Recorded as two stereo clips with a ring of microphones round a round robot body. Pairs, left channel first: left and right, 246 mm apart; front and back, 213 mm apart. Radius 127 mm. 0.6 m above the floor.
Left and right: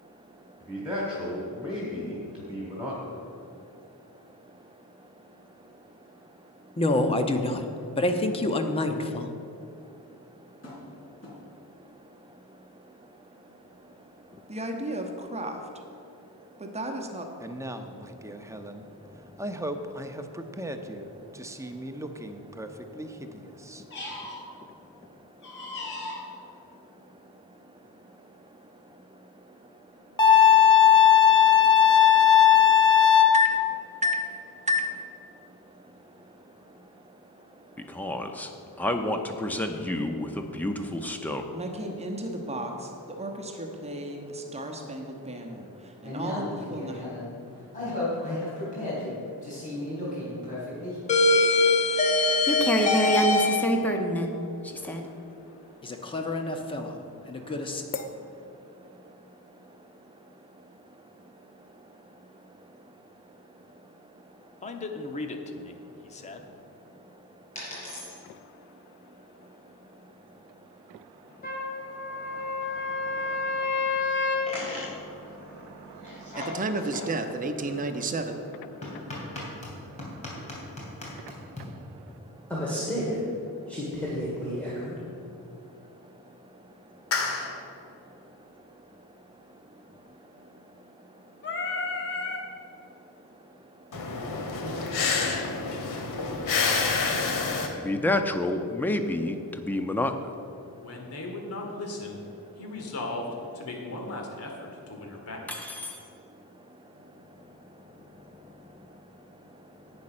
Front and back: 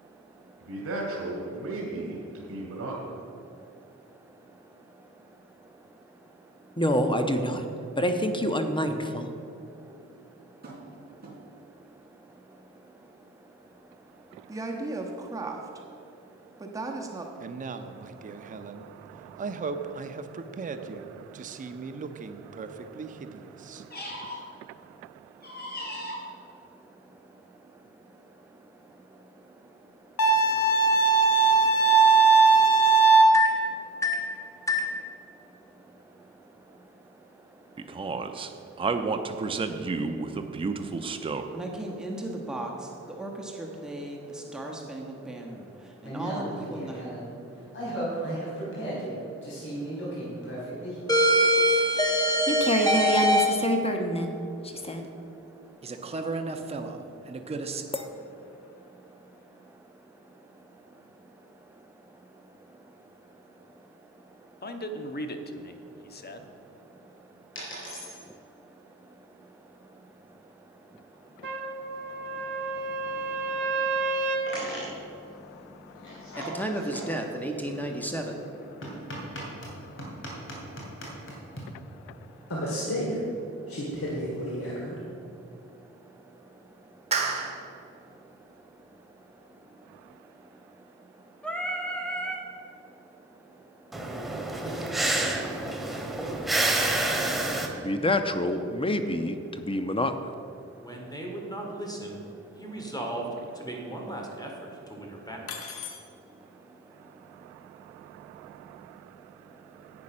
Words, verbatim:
To be natural may mean to be monogamous. No, I do not, but I think you unmindful. The idea of craft, but that is not... And now, my dear Helen, I hope I have prepared you to see me looking perfectly hideous. Because I want to present you with a beautiful stone. When I came into the box, the orchestra played the Star-Spangled Banner, and, and all the people in the home. I hope I have prepared you to see me looking perfectly. You carry a very unnecessary burden then, she said. He's a clever enough fellow, and a good ass... Find it and read it to me, he said. At the time of his death in eighteen ninety-seven. A mistake, she pityingly echoed. To be natural may be to be monotonous. When they would not listen, he resolved to make one last effort to win her back.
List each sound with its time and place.
0.6 s a man speaking: 175° right, 1.8 m
6.8 s a woman speaking: 45° left, 0.8 m
10.6 s tapping: 135° left, 3.5 m
14.5 s a woman speaking: 120° right, 1.0 m
17.4 s a man speaking: 160° right, 0.7 m
23.9 s a squeak: 45° left, 2.5 m
30.2 s a violin: 15° left, 1.2 m
33.3 s a microwave: 60° right, 0.7 m
37.8 s a man speaking: 165° left, 0.6 m
41.5 s a woman speaking: 95° right, 1.0 m
46.0 s a man speaking: 30° left, 4.5 m
51.1 s a doorbell: 60° left, 1.3 m
52.5 s a woman speaking: 15° left, 1.0 m
55.8 s a man speaking: 145° left, 0.7 m
57.9 s a clink: 55° left, 0.7 m
64.6 s a man speaking: 30° left, 0.9 m
67.5 s a dropped coin: 25° left, 4.5 m
71.4 s a trumpet: 150° left, 1.5 m
74.5 s a squeak: 25° left, 4 m
76.4 s a man speaking: 75° right, 0.7 m
78.8 s hammering: 25° left, 3 m
82.5 s a man speaking: 5° left, 1.8 m
87.1 s a clap: 120° left, 1.8 m
91.4 s singing: 85° left, 1.5 m
93.9 s breathing: 90° left, 1.3 m
97.8 s a man speaking: 20° left, 0.5 m
100.8 s a man speaking: 70° left, 2 m
105.5 s cutlery clinking: 5° left, 1.0 m